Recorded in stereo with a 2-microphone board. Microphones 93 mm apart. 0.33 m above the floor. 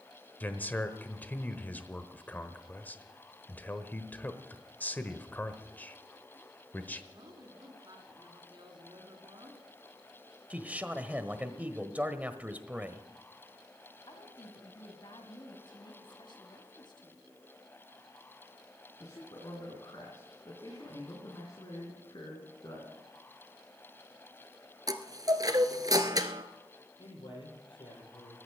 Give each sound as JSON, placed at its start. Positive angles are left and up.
{"t": 0.4, "sound": "a man speaking", "side_deg": 20, "distance_m": 1.1}
{"t": 7.1, "sound": "a woman speaking", "side_deg": -60, "distance_m": 3.5}
{"t": 10.5, "sound": "a man speaking", "side_deg": -15, "distance_m": 1.2}
{"t": 14.1, "sound": "a woman speaking", "side_deg": 60, "distance_m": 2.0}
{"t": 19.0, "sound": "a man speaking", "side_deg": 45, "distance_m": 3.0}
{"t": 24.9, "sound": "a chime", "side_deg": -45, "distance_m": 1.1}
{"t": 27.0, "sound": "a man speaking", "side_deg": 70, "distance_m": 9.5}